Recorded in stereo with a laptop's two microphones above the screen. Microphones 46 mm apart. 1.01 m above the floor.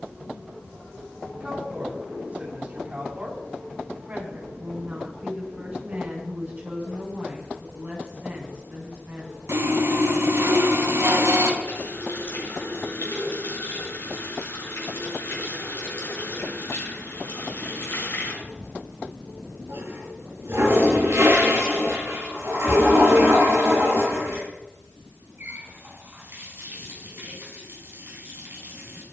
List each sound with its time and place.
1.4 s a woman speaking: 30° right (ahead or behind), 8.5 m
4.1 s a woman speaking: 40° right (ahead or behind), 7.5 m
9.5 s sawing: 70° right (ahead or behind), 3 m
11.6 s a running tap: 55° left (ahead or behind), 8.5 m
18.4 s a toilet flushing: 80° right, 7.5 m
25.4 s a running tap: 50° right (ahead or behind), 5.5 m